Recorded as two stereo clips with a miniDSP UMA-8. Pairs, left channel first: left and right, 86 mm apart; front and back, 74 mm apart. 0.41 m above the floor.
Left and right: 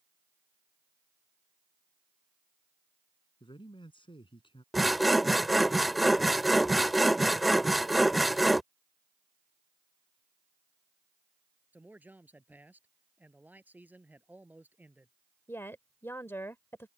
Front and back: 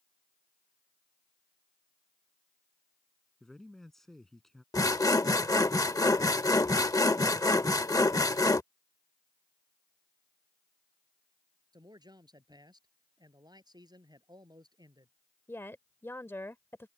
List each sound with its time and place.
3.4 s a man speaking: 85° left
4.7 s sawing: straight ahead
11.7 s a man speaking: 160° right
15.5 s a woman speaking: 40° left